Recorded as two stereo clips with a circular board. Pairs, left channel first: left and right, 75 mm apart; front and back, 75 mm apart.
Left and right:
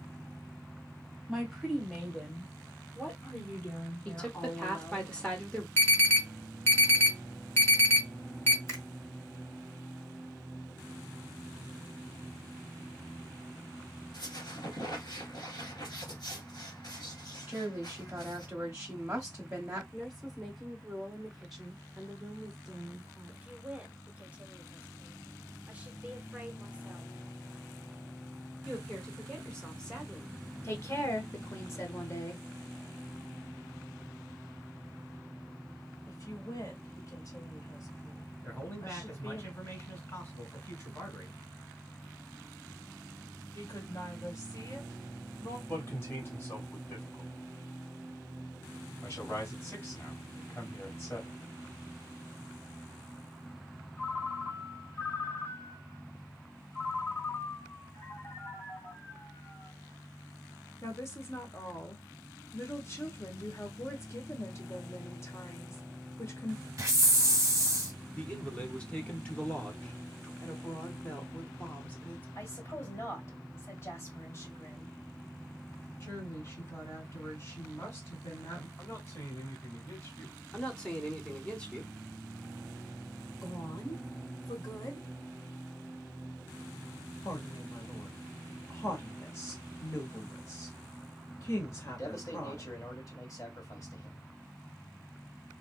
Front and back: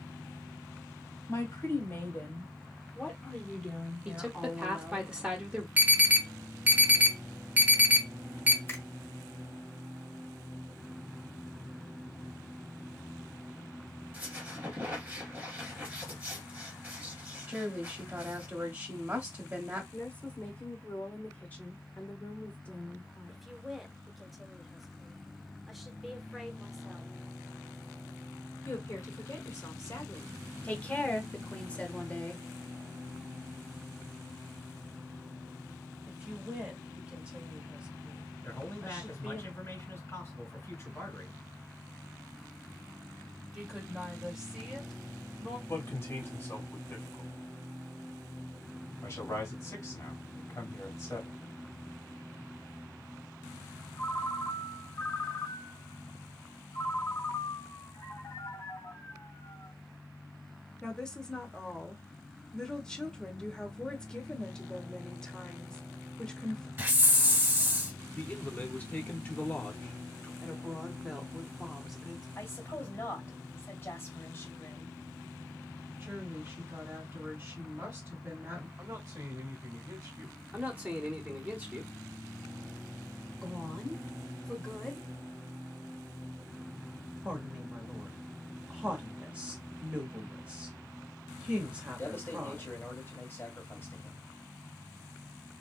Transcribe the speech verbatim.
My pretty maiden, what are you doing here? He took the path by the side of the... Surely, she thought afterwards, she must have been that. Nurse was making gruel in the kitchen, and the room was dim and quiet. If you win, he continued whispering, I should be afraid myself. You appear to forget yourself, sadly. Take care, the queen said one day. If you win, he continued whispering. They're holding back as much information as possible for future bartering. He could neither see it, nor but contained himself with difficulty. I shall rise at six now, and come here at seven. Now this is not all. Little children do have words given unto them many times, which can... The invalid was taken to the lodge. And a broad belt with bombs in it. I suppose not, said Jasper in chagrin. Surely, she thought afterwards, she must have been that. I'm not saying anything against you. I'm not saying anything against you. Go on. For good? Pardon me, my lord. Haughtiness, nobleness. Kings have devastate nature in order to make sacrifice to him.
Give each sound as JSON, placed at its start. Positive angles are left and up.
{"t": 1.3, "sound": "a woman speaking", "azimuth_deg": -10, "distance_m": 1.6}
{"t": 4.0, "sound": "a woman speaking", "azimuth_deg": 140, "distance_m": 1.2}
{"t": 5.8, "sound": "an alarm", "azimuth_deg": 125, "distance_m": 0.9}
{"t": 8.7, "sound": "a finger snap", "azimuth_deg": 50, "distance_m": 2.0}
{"t": 14.1, "sound": "a squeak", "azimuth_deg": 115, "distance_m": 1.5}
{"t": 17.5, "sound": "a woman speaking", "azimuth_deg": -145, "distance_m": 1.1}
{"t": 19.9, "sound": "a woman speaking", "azimuth_deg": -15, "distance_m": 0.8}
{"t": 23.3, "sound": "a woman speaking", "azimuth_deg": -95, "distance_m": 0.7}
{"t": 28.6, "sound": "a woman speaking", "azimuth_deg": 20, "distance_m": 1.5}
{"t": 30.6, "sound": "a woman speaking", "azimuth_deg": 60, "distance_m": 1.0}
{"t": 36.1, "sound": "a woman speaking", "azimuth_deg": 110, "distance_m": 1.3}
{"t": 38.4, "sound": "a man speaking", "azimuth_deg": 45, "distance_m": 2.0}
{"t": 43.5, "sound": "a woman speaking", "azimuth_deg": 100, "distance_m": 1.7}
{"t": 45.7, "sound": "a man speaking", "azimuth_deg": 45, "distance_m": 2.0}
{"t": 49.0, "sound": "a man speaking", "azimuth_deg": 35, "distance_m": 1.7}
{"t": 54.0, "sound": "a ringtone", "azimuth_deg": 35, "distance_m": 1.6}
{"t": 60.8, "sound": "a woman speaking", "azimuth_deg": 75, "distance_m": 0.9}
{"t": 66.8, "sound": "a hiss", "azimuth_deg": -125, "distance_m": 0.7}
{"t": 68.2, "sound": "a man speaking", "azimuth_deg": 40, "distance_m": 1.0}
{"t": 70.4, "sound": "a woman speaking", "azimuth_deg": 105, "distance_m": 1.2}
{"t": 72.3, "sound": "a woman speaking", "azimuth_deg": 45, "distance_m": 2.0}
{"t": 76.0, "sound": "a woman speaking", "azimuth_deg": 130, "distance_m": 2.0}
{"t": 78.8, "sound": "a man speaking", "azimuth_deg": 130, "distance_m": 1.5}
{"t": 80.5, "sound": "a man speaking", "azimuth_deg": 150, "distance_m": 1.1}
{"t": 83.4, "sound": "a woman speaking", "azimuth_deg": 80, "distance_m": 1.4}
{"t": 87.2, "sound": "a woman speaking", "azimuth_deg": 110, "distance_m": 1.1}
{"t": 91.9, "sound": "a man speaking", "azimuth_deg": 55, "distance_m": 1.7}